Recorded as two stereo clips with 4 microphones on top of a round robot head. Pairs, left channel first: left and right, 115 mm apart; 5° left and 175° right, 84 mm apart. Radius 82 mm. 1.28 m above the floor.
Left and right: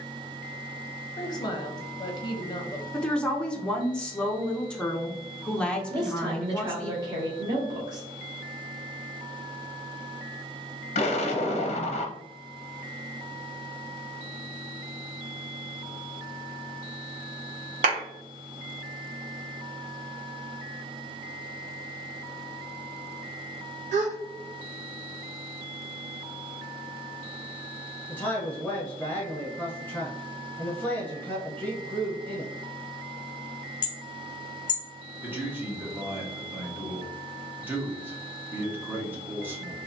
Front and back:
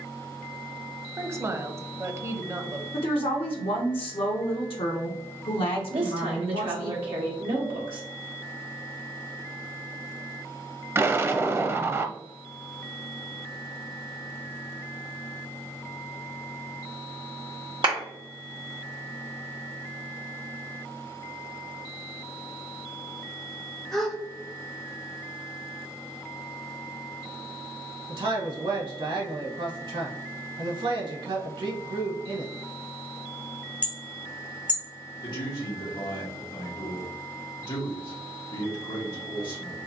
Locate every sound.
1.2 s a woman speaking: 135° left, 0.8 m
2.9 s a woman speaking: 10° left, 0.7 m
5.9 s a woman speaking: 150° right, 1.2 m
10.9 s an explosion: 125° left, 0.6 m
17.8 s a clap: 125° right, 1.6 m
23.9 s a gasp: 85° right, 0.8 m
28.1 s a man speaking: 165° left, 1.3 m
33.8 s hammering: 70° left, 0.6 m
35.2 s a man speaking: 20° right, 1.5 m